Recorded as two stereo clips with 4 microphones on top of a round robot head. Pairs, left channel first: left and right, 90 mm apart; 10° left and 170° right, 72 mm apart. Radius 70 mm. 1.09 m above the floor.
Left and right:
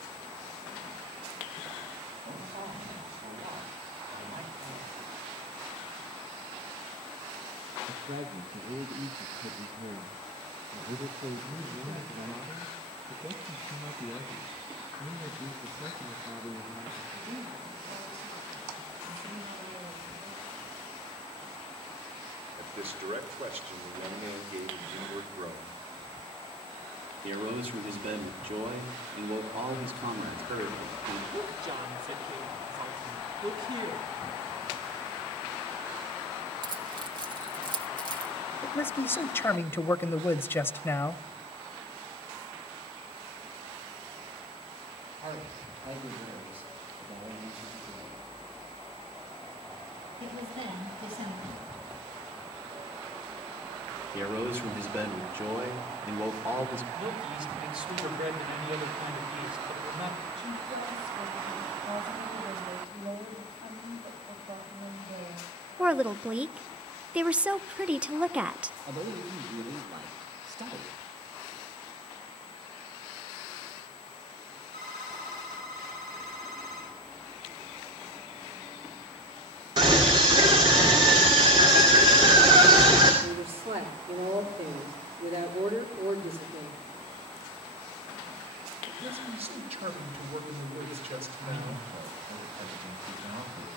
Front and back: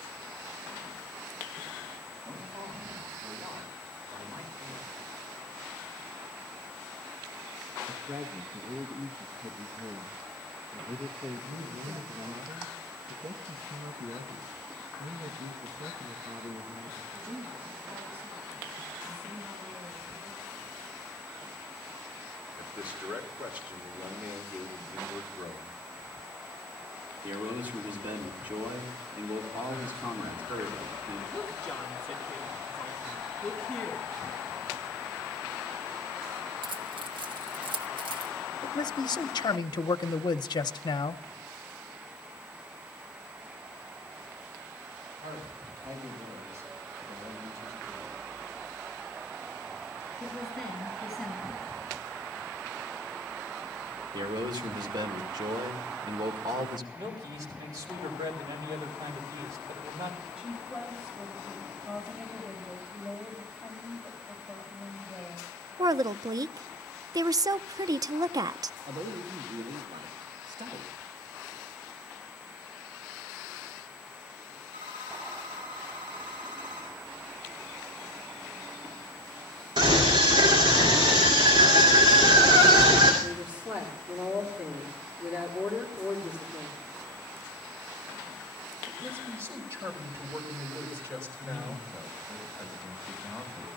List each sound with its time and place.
2.2 s a man speaking: 100° right, 6.5 m
7.9 s a man speaking: 105° right, 1.2 m
11.4 s a man speaking: straight behind, 1.9 m
17.1 s a woman speaking: 100° right, 9 m
22.6 s a man speaking: 90° right, 2.5 m
27.2 s a man speaking: 95° right, 3 m
31.3 s a woman speaking: 65° right, 3 m
36.6 s keys jangling: 140° right, 0.8 m
38.6 s a man speaking: 30° left, 0.8 m
45.2 s a man speaking: 115° right, 6.5 m
50.2 s a woman speaking: 70° right, 8.5 m
54.1 s a man speaking: 155° right, 1.9 m
57.0 s a man speaking: 120° right, 4.5 m
60.4 s a woman speaking: 80° right, 7 m
65.8 s a woman speaking: 165° right, 0.5 m
68.9 s a man speaking: 140° right, 1.7 m
74.7 s a phone ringing: 150° right, 4.5 m
79.8 s a scream: 140° right, 2.5 m
83.2 s a woman speaking: 90° right, 3.5 m
88.9 s a man speaking: 110° right, 5.5 m
91.4 s a man speaking: 75° right, 5.5 m